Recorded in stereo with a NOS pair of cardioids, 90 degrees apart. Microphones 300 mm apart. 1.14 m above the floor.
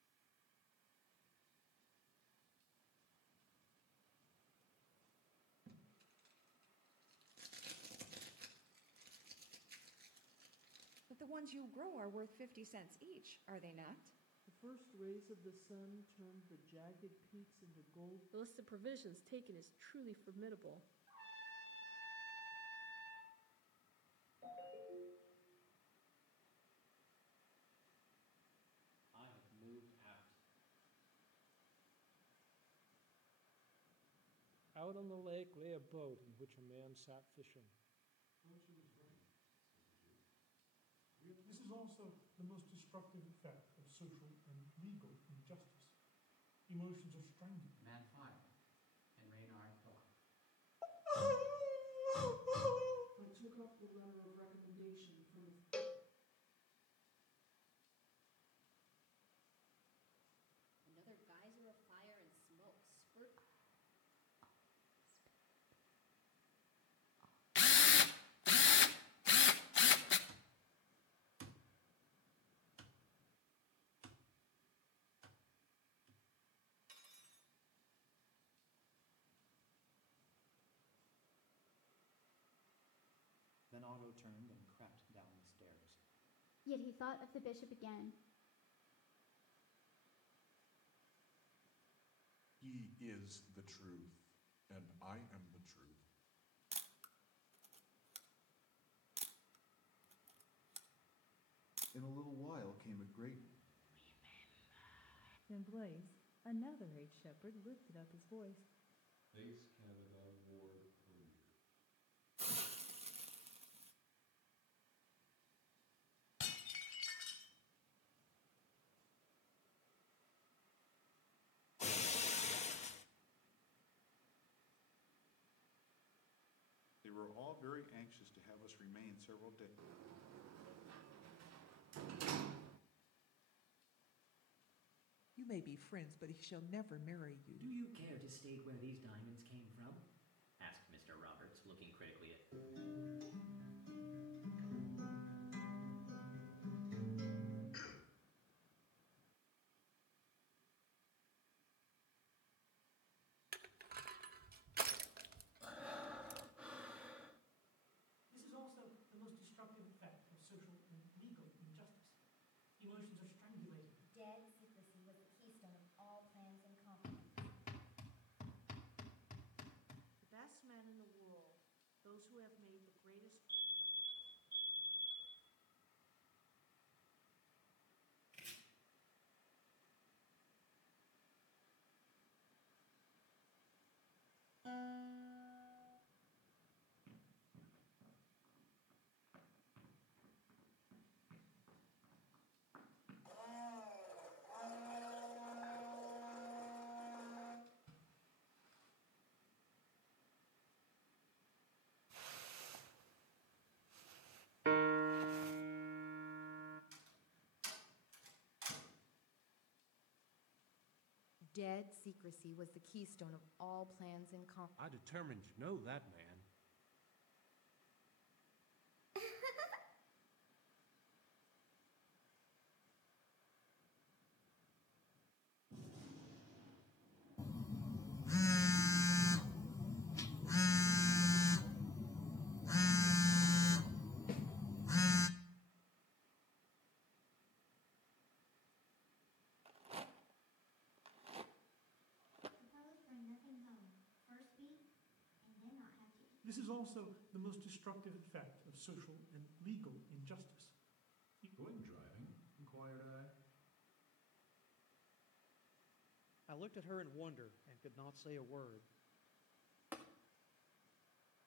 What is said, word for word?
But the ones you grow are worth fifty cents each, are they not? The first rays of the sun turned the jagged peaks into gold. The list of provisions taken is truly formidable. I have moved out. Out on the lake lay a boat in which a man sat fishing. This is also the most destructive effect of social and legal injustice. Emotions are strangled. Man five and Reynard Clark. I took up the letter of recommendation from the... Another geyser of fire and smoke spurt. Then Otto turned and crept down the stairs. Yet he thought of the bishop again. He is the truth, and I am the truth. In a little while came a great... Remember. Then Blaise, another aged shepherd, lifted up his voice. Base Canada Ward Courier. They were all very anxious to have us remain several days. You may be friends, but he shall never marry you. Do you care to state where these diamonds came from? Asked Mister Roberts, looking critically at... effect of social and legal injustice. Emotions are strangulated. Dead secrecy was the keystone of all plans and confidence. The best men in the world, those who have made the greatest... Dead secrecy was the keystone of all plans and com- I determined to know that man. This is also the most destructive effect of social and legal injustice. Going driving? Inquired I. I looked at her in wonder and could not say a word.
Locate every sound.
5.7 s tape being pulled: 35° right, 1.7 m
11.1 s a woman speaking: 30° right, 0.9 m
14.5 s a woman speaking: 10° right, 1.2 m
18.3 s a woman speaking: 40° right, 0.6 m
21.1 s a trumpet: 15° right, 5.5 m
24.4 s a ringtone: 30° right, 8 m
29.1 s a man speaking: 20° right, 2 m
34.8 s a man speaking: 20° right, 0.6 m
38.4 s a man speaking: 45° right, 8.5 m
41.4 s a man speaking: 20° right, 4 m
47.8 s a man speaking: 50° right, 8.5 m
50.8 s crying: straight ahead, 2.5 m
53.2 s a woman speaking: 60° right, 9 m
55.7 s a cowbell: 5° left, 1.1 m
60.9 s a woman speaking: 25° right, 2.5 m
63.4 s whispering: 65° right, 0.7 m
67.5 s a drill: 40° left, 1.1 m
70.3 s an alarm clock: 45° right, 1.1 m
76.9 s cutlery clinking: 25° right, 2.5 m
83.7 s a man speaking: 20° right, 2 m
86.7 s a woman speaking: 55° left, 0.7 m
92.6 s a man speaking: straight ahead, 2 m
96.7 s a camera shutter: 20° right, 0.7 m
101.9 s a man speaking: 15° left, 1.6 m
103.5 s whispering: 5° left, 0.6 m
105.5 s a woman speaking: 5° left, 0.8 m
109.3 s a man speaking: 60° right, 7.5 m
112.4 s a hiss: 20° right, 0.9 m
116.4 s dishes clattering: 50° left, 3.5 m
121.8 s breaking glass: 25° left, 0.7 m
127.0 s a man speaking: 70° left, 1.3 m
129.8 s a sliding door: 65° right, 0.7 m
135.4 s a woman speaking: 35° left, 0.5 m
137.6 s a man speaking: 45° right, 2.0 m
142.5 s a guitar: 40° right, 6.5 m
147.7 s a cough: 45° left, 3 m
153.5 s crushing: 35° right, 0.7 m
155.6 s breathing: 5° right, 1.1 m
158.3 s a man speaking: 45° right, 8.5 m
164.0 s a woman speaking: 5° right, 5 m
167.0 s hammering: 25° left, 2.5 m
170.2 s a woman speaking: 50° right, 1.7 m
173.5 s a fire alarm: 30° right, 6 m
178.3 s chopping: 25° right, 4.5 m
184.7 s a guitar: 40° right, 5.5 m
187.1 s running footsteps: 60° right, 6.5 m
193.2 s a blender: 5° left, 4 m
197.7 s a splash: 60° right, 4.5 m
202.1 s a whoosh: 65° right, 0.7 m
204.7 s a piano: 35° right, 1.1 m
206.9 s a door slam: 45° right, 6 m
211.4 s a woman speaking: 60° left, 0.8 m
214.8 s a man speaking: 40° right, 0.7 m
219.2 s a giggle: 50° right, 1.3 m
225.7 s a gunshot: 55° right, 8.5 m
227.4 s a phone buzzing: 10° left, 0.6 m
234.3 s a snare drum: 30° left, 2.0 m
239.7 s a rattle: 20° right, 0.6 m
242.6 s a woman speaking: 35° right, 9 m
246.4 s a man speaking: 55° right, 1.7 m
251.6 s a man speaking: 65° right, 3.5 m
256.5 s a man speaking: 25° left, 0.5 m
259.9 s tapping: 5° right, 1.8 m